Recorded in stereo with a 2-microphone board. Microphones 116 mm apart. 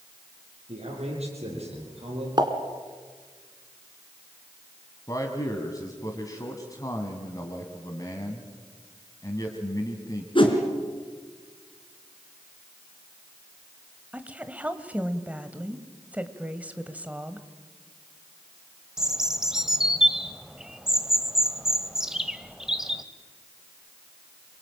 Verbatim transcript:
The outraged citizen, Colin. Five years is but a short time in the life of a man, and yet many things. I can't help feeling badly, said Grace with a sob.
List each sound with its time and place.
0.7 s a man speaking: 65° right (ahead or behind), 9 m; by 2.3 s 55° right (ahead or behind), 9 m
2.4 s a pop: 40° right (ahead or behind), 1.8 m
5.1 s a man speaking: 30° left (ahead or behind), 2.5 m
10.3 s a whoosh: 45° left (ahead or behind), 3 m
14.1 s a woman speaking: 10° right (ahead or behind), 1.5 m
19.0 s a bird: 5° right (ahead or behind), 1.1 m